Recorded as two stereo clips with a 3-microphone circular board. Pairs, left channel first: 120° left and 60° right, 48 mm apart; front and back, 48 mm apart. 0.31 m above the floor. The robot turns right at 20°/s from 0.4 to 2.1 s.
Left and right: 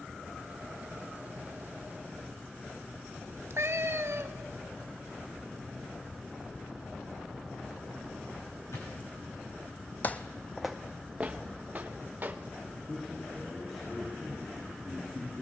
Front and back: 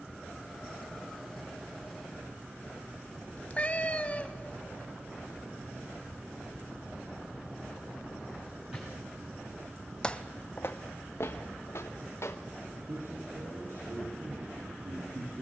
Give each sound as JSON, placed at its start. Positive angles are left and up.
{"t": 3.3, "sound": "a cat meowing", "azimuth_deg": -55, "distance_m": 0.9}
{"t": 8.7, "sound": "a drawer", "azimuth_deg": 105, "distance_m": 6.0}
{"t": 10.0, "sound": "footsteps", "azimuth_deg": 70, "distance_m": 0.6}
{"t": 12.9, "sound": "a man speaking", "azimuth_deg": -155, "distance_m": 9.5}